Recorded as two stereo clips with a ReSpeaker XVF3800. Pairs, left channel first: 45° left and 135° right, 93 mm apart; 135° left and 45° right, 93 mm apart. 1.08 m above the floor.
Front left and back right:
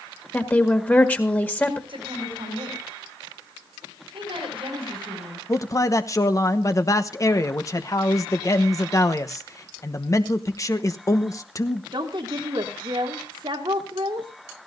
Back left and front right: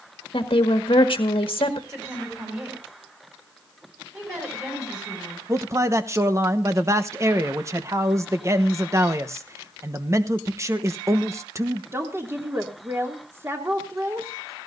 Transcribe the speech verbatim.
that they were virtually separated from the planet Earth. What about its boundaries, Henry? Multiply that shoreline by the vast area which had housed the Gens of Dalius, and the mental picture is almost too... Don't they give you a thrill? Several thrills?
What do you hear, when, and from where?
0.3 s a woman speaking: 115° left, 1.8 m
1.9 s a woman speaking: 110° right, 7 m
5.5 s a man speaking: 5° left, 1.0 m
11.9 s a woman speaking: 105° right, 2.5 m